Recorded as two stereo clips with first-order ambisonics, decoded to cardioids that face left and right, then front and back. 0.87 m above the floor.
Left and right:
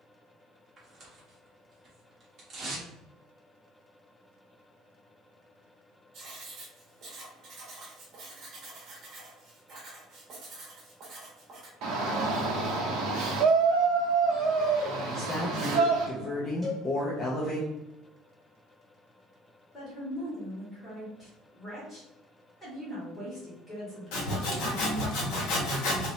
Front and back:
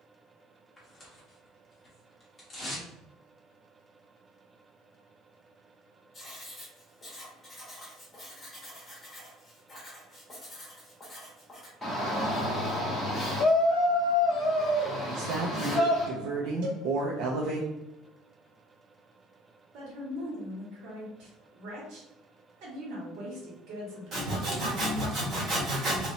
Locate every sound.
0.8 s tearing paper: 65° right, 1.0 m
6.1 s writing: 70° right, 1.0 m
11.8 s a shout: 85° right, 0.6 m
15.1 s a woman speaking: 160° left, 0.5 m
16.6 s a cowbell: 170° left, 1.2 m
19.7 s a woman speaking: 165° left, 1.7 m
24.1 s sawing: 120° left, 1.3 m